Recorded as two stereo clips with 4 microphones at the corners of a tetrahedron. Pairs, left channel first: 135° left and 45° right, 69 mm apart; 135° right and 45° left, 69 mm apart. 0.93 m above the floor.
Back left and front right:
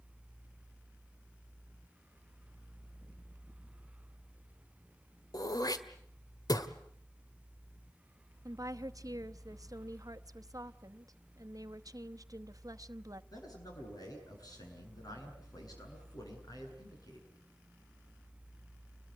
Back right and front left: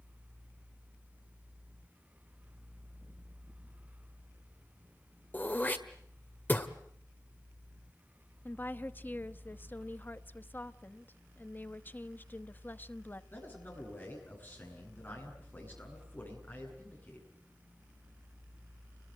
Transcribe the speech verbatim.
And by her tears, their stony hearts were softened, and they were changed into flesh and blood. That is another way of saying that I am placed on the footing I have indicated.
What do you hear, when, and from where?
5.3 s throat clearing: 160° left, 1.5 m
8.4 s a woman speaking: 75° right, 0.9 m
13.3 s a man speaking: 165° left, 8 m